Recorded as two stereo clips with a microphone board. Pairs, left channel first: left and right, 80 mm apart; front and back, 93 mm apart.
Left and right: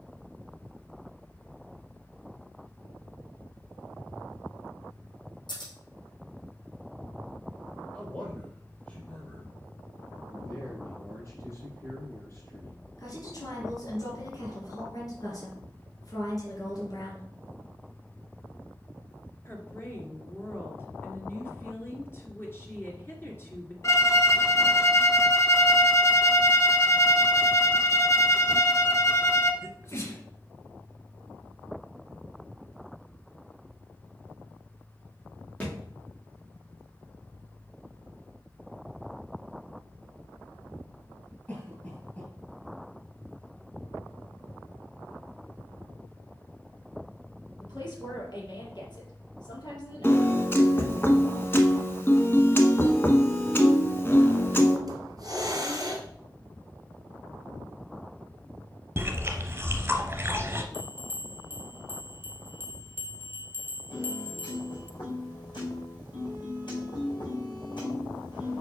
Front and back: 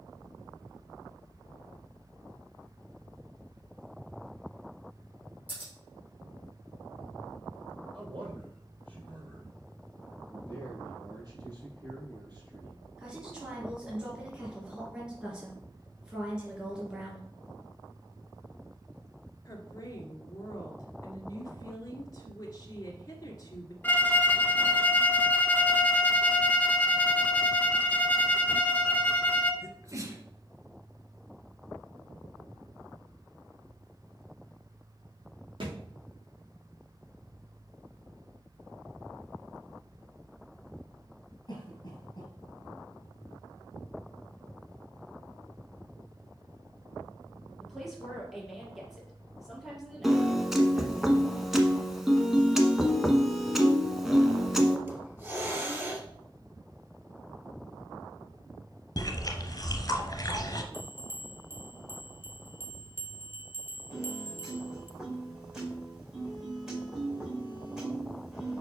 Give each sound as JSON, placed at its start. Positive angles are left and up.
{"t": 5.5, "sound": "scissors", "azimuth_deg": 105, "distance_m": 4.0}
{"t": 7.9, "sound": "a man speaking", "azimuth_deg": 160, "distance_m": 3.5}
{"t": 10.3, "sound": "a man speaking", "azimuth_deg": 140, "distance_m": 3.5}
{"t": 13.0, "sound": "a woman speaking", "azimuth_deg": 105, "distance_m": 2.5}
{"t": 19.4, "sound": "a woman speaking", "azimuth_deg": 40, "distance_m": 1.8}
{"t": 23.8, "sound": "a violin", "azimuth_deg": 65, "distance_m": 0.7}
{"t": 29.6, "sound": "a sneeze", "azimuth_deg": 135, "distance_m": 1.9}
{"t": 35.6, "sound": "a thud", "azimuth_deg": 160, "distance_m": 3.0}
{"t": 41.5, "sound": "a cough", "azimuth_deg": 25, "distance_m": 3.0}
{"t": 47.6, "sound": "a woman speaking", "azimuth_deg": 95, "distance_m": 3.5}
{"t": 50.0, "sound": "a piano", "azimuth_deg": 100, "distance_m": 1.0}
{"t": 54.9, "sound": "a hiss", "azimuth_deg": -120, "distance_m": 2.0}
{"t": 59.0, "sound": "chewing", "azimuth_deg": -35, "distance_m": 1.0}
{"t": 60.7, "sound": "a bell", "azimuth_deg": -135, "distance_m": 0.6}
{"t": 63.9, "sound": "a piano", "azimuth_deg": 95, "distance_m": 4.0}